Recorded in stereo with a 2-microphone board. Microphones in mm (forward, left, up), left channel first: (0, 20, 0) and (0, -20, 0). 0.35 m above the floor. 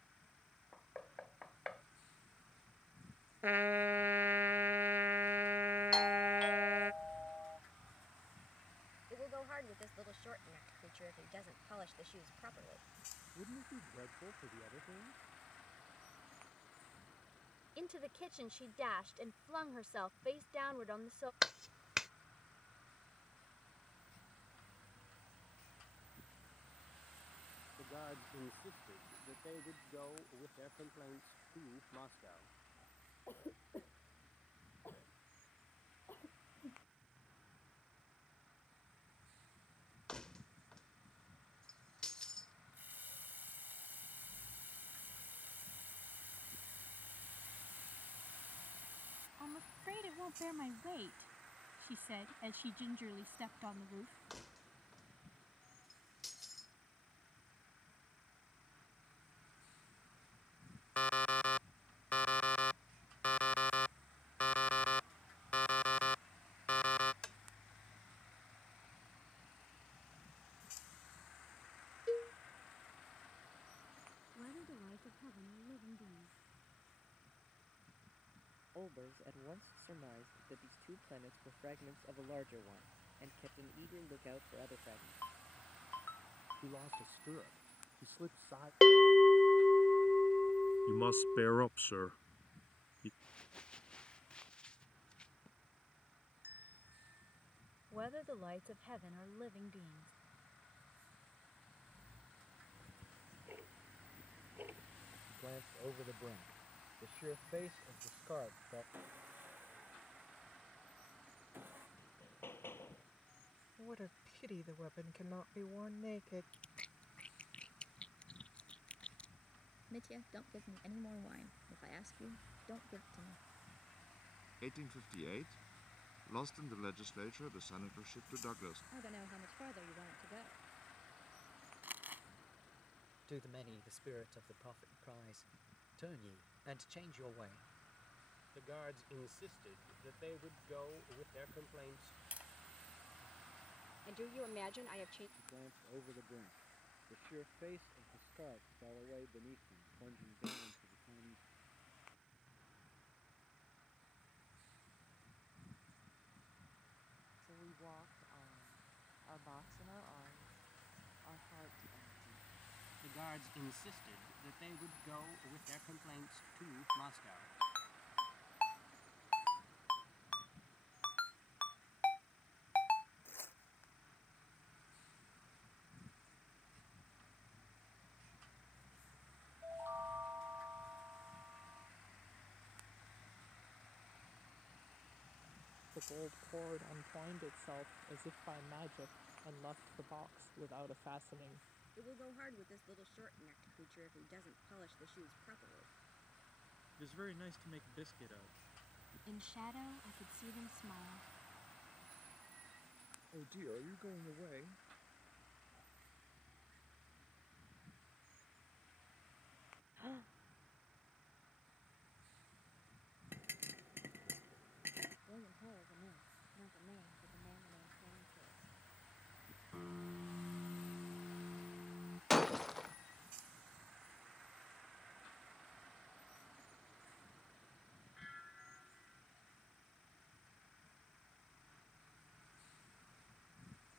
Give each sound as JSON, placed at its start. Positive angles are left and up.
{"t": 0.7, "sound": "knocking", "side_deg": 15}
{"t": 3.4, "sound": "a trumpet", "side_deg": -60}
{"t": 5.9, "sound": "a doorbell", "side_deg": 20}
{"t": 9.1, "sound": "a woman speaking", "side_deg": -20}
{"t": 13.3, "sound": "a man speaking", "side_deg": 60}
{"t": 17.8, "sound": "a woman speaking", "side_deg": -25}
{"t": 21.4, "sound": "a clap", "side_deg": -10}
{"t": 27.8, "sound": "a man speaking", "side_deg": 55}
{"t": 33.3, "sound": "a cough", "side_deg": 65}
{"t": 40.1, "sound": "keys jangling", "side_deg": 20}
{"t": 42.7, "sound": "a running tap", "side_deg": -60}
{"t": 49.4, "sound": "a woman speaking", "side_deg": -55}
{"t": 54.3, "sound": "keys jangling", "side_deg": 0}
{"t": 61.0, "sound": "an alarm clock", "side_deg": 40}
{"t": 67.2, "sound": "tapping", "side_deg": 25}
{"t": 72.1, "sound": "a cowbell", "side_deg": -20}
{"t": 74.3, "sound": "a woman speaking", "side_deg": 20}
{"t": 78.8, "sound": "a man speaking", "side_deg": -80}
{"t": 85.2, "sound": "a ringtone", "side_deg": 80}
{"t": 86.6, "sound": "a man speaking", "side_deg": -60}
{"t": 88.8, "sound": "a bell", "side_deg": 10}
{"t": 90.9, "sound": "a man speaking", "side_deg": 60}
{"t": 93.2, "sound": "crumpling", "side_deg": 25}
{"t": 96.4, "sound": "a bell", "side_deg": -65}
{"t": 97.9, "sound": "a woman speaking", "side_deg": -40}
{"t": 102.7, "sound": "ticking", "side_deg": -65}
{"t": 105.3, "sound": "a man speaking", "side_deg": -35}
{"t": 108.9, "sound": "sawing", "side_deg": -65}
{"t": 112.0, "sound": "hammering", "side_deg": 85}
{"t": 113.8, "sound": "a woman speaking", "side_deg": 5}
{"t": 116.5, "sound": "chewing", "side_deg": 25}
{"t": 119.9, "sound": "a woman speaking", "side_deg": -5}
{"t": 124.6, "sound": "a man speaking", "side_deg": 20}
{"t": 128.9, "sound": "a woman speaking", "side_deg": -35}
{"t": 131.8, "sound": "crumpling", "side_deg": -55}
{"t": 133.3, "sound": "a man speaking", "side_deg": -10}
{"t": 138.6, "sound": "a man speaking", "side_deg": -15}
{"t": 142.3, "sound": "tapping", "side_deg": -45}
{"t": 144.1, "sound": "a woman speaking", "side_deg": 20}
{"t": 145.4, "sound": "a man speaking", "side_deg": -55}
{"t": 150.4, "sound": "a snare drum", "side_deg": -10}
{"t": 157.4, "sound": "a woman speaking", "side_deg": 5}
{"t": 163.0, "sound": "a man speaking", "side_deg": 15}
{"t": 166.9, "sound": "a ringtone", "side_deg": 45}
{"t": 173.2, "sound": "tearing paper", "side_deg": 70}
{"t": 179.6, "sound": "a chime", "side_deg": -80}
{"t": 185.9, "sound": "a woman speaking", "side_deg": -85}
{"t": 192.0, "sound": "a woman speaking", "side_deg": 5}
{"t": 197.0, "sound": "a man speaking", "side_deg": 10}
{"t": 199.3, "sound": "a woman speaking", "side_deg": -30}
{"t": 203.3, "sound": "a man speaking", "side_deg": -70}
{"t": 210.0, "sound": "a gasp", "side_deg": -75}
{"t": 213.3, "sound": "a pop", "side_deg": -80}
{"t": 215.3, "sound": "a woman speaking", "side_deg": 40}
{"t": 219.7, "sound": "a piano", "side_deg": -15}
{"t": 222.3, "sound": "breaking glass", "side_deg": 5}
{"t": 228.2, "sound": "a bell", "side_deg": -5}